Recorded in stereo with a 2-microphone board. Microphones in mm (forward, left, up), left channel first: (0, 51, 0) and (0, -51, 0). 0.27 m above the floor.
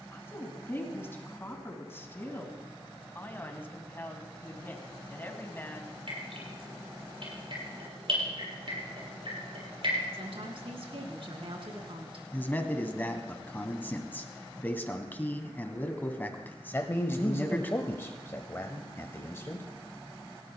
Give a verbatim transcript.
I didn't think mister Cropper would steal. Ion is compelled to admit that every man. Sometimes these figures are mounted upon His tables. method is that of common sense, based on key analytical faculties. That means He use of never tr- importance, said Gladden at the insert.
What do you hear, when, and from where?
0.1 s a woman speaking: 25° left (ahead or behind), 2.5 m
3.1 s a man speaking: 20° left (ahead or behind), 2.5 m
6.1 s dripping: 60° right (ahead or behind), 7.5 m
10.1 s a woman speaking: 65° right (ahead or behind), 2.5 m
12.3 s a man speaking: 20° left (ahead or behind), 1.7 m
16.7 s a man speaking: 25° left (ahead or behind), 0.9 m